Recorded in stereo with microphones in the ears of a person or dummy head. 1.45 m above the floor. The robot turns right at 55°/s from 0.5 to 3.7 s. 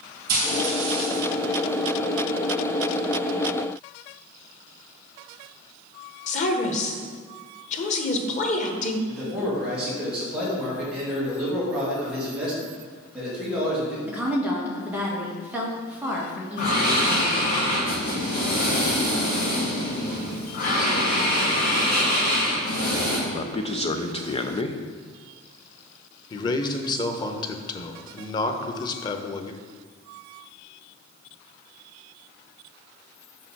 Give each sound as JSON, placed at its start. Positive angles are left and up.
{"t": 0.3, "sound": "frying", "azimuth_deg": -55, "distance_m": 1.9}
{"t": 6.3, "sound": "a woman speaking", "side_deg": 50, "distance_m": 1.1}
{"t": 9.1, "sound": "a man speaking", "side_deg": -10, "distance_m": 2.5}
{"t": 14.1, "sound": "a woman speaking", "side_deg": -15, "distance_m": 1.5}
{"t": 16.6, "sound": "breathing", "side_deg": 40, "distance_m": 1.7}
{"t": 23.3, "sound": "a man speaking", "side_deg": 25, "distance_m": 0.6}
{"t": 26.3, "sound": "a man speaking", "side_deg": 30, "distance_m": 0.8}